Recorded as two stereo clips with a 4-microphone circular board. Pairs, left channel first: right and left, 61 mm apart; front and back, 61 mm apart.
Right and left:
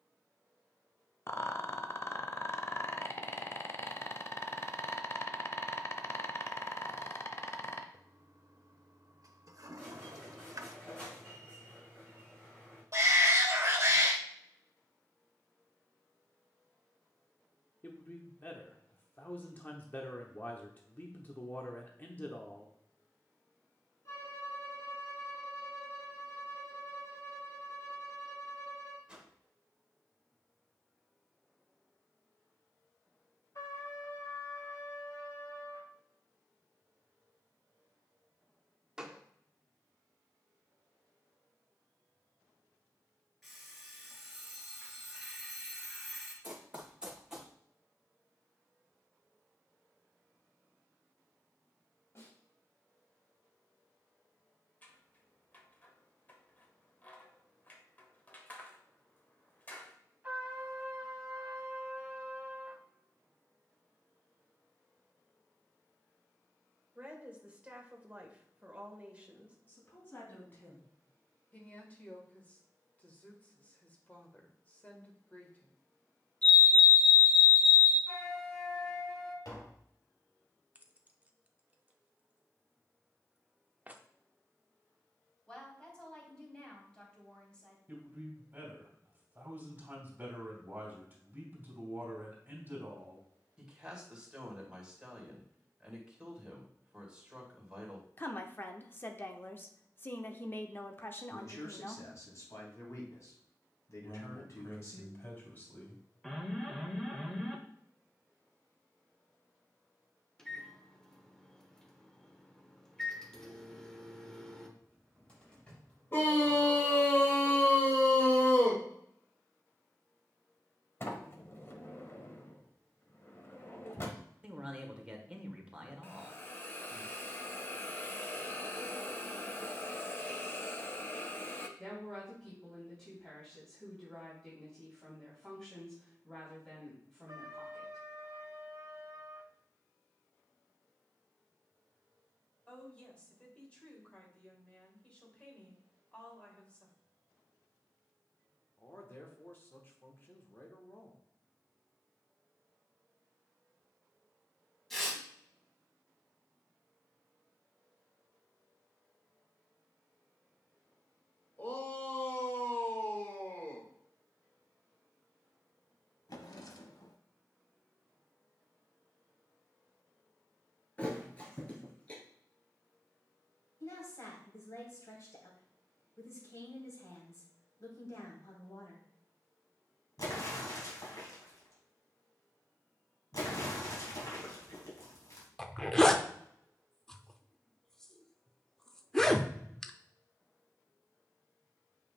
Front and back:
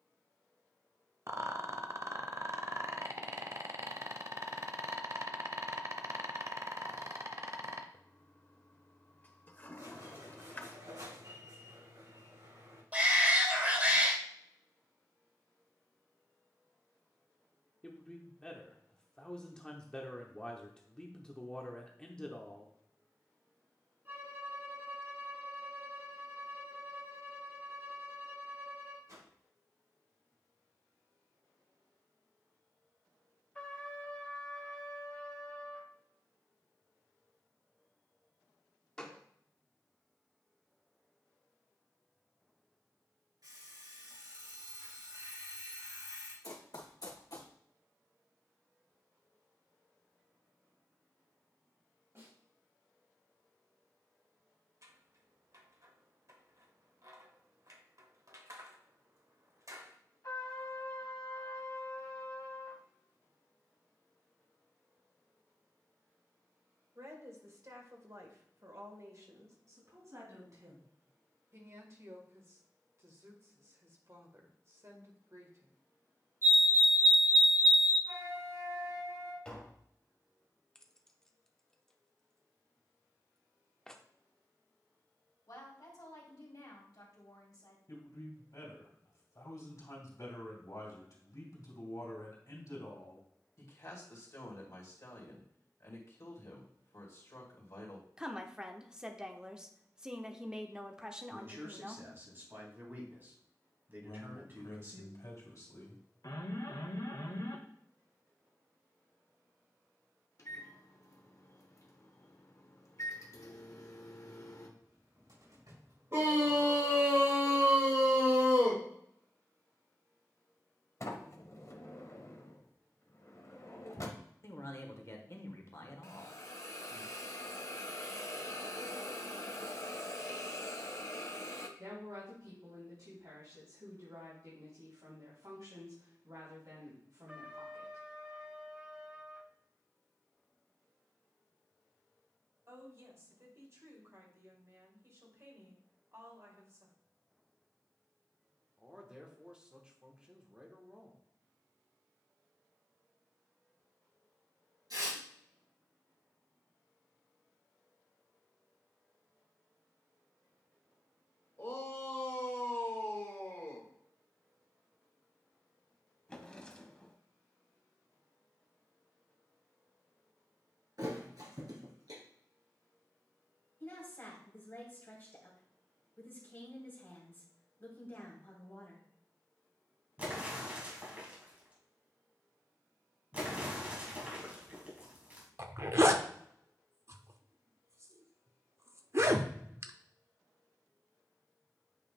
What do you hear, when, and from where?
1.3 s a rattle: 135° right, 0.6 m
7.9 s a toilet flushing: 65° left, 0.6 m
9.8 s a squeak: 160° right, 4 m
12.9 s a shout: 120° left, 1.7 m
17.8 s a man speaking: 60° right, 0.8 m
24.1 s a violin: 125° right, 2.0 m
29.1 s a whoosh: 165° left, 1.3 m
33.5 s a trumpet: 65° right, 1.7 m
39.0 s a gunshot: 45° left, 0.8 m
43.4 s an alarm clock: straight behind, 3.5 m
46.4 s running footsteps: 30° left, 1.7 m; by 47.5 s 5° left, 1.7 m
52.1 s a snare drum: 135° right, 3.5 m
54.8 s scissors: 150° right, 1.0 m
60.2 s a trumpet: 25° left, 2 m
67.0 s a woman speaking: 160° left, 1.5 m
69.7 s a woman speaking: 145° right, 3 m
71.5 s a woman speaking: 150° right, 1.5 m
76.4 s a fire alarm: 160° right, 3 m
78.1 s a flute: 165° right, 1.3 m
79.5 s tapping: 75° right, 1.8 m
80.8 s keys jangling: 70° left, 0.6 m
85.5 s a woman speaking: 15° right, 2.5 m
87.9 s a man speaking: 35° left, 3 m
93.6 s a man speaking: 20° left, 2 m
98.2 s a woman speaking: 110° right, 0.8 m
101.3 s a man speaking: 125° right, 3 m
104.0 s a man speaking: 30° right, 3 m
106.2 s an alarm: 5° right, 1.0 m
110.4 s a microwave: 10° right, 1.0 m
114.8 s a cupboard door: 160° right, 3.5 m
116.1 s a scream: 140° right, 2 m
121.0 s a sliding door: 35° right, 1.0 m
124.4 s a man speaking: 25° left, 1.3 m
126.0 s a hiss: 35° right, 0.8 m
131.8 s a woman speaking: 170° right, 3 m
137.3 s a trumpet: 115° left, 1.2 m
142.7 s a woman speaking: 155° right, 2.5 m
148.8 s a man speaking: 115° right, 1.2 m
154.9 s tearing paper: 175° right, 3 m
161.6 s a shout: 35° right, 1.8 m
166.3 s a drawer: 75° right, 0.8 m
171.0 s a thud: 155° right, 2 m
173.8 s a woman speaking: 55° right, 2.5 m
180.2 s an explosion: 115° right, 2.5 m
185.6 s a zipper: 170° right, 0.5 m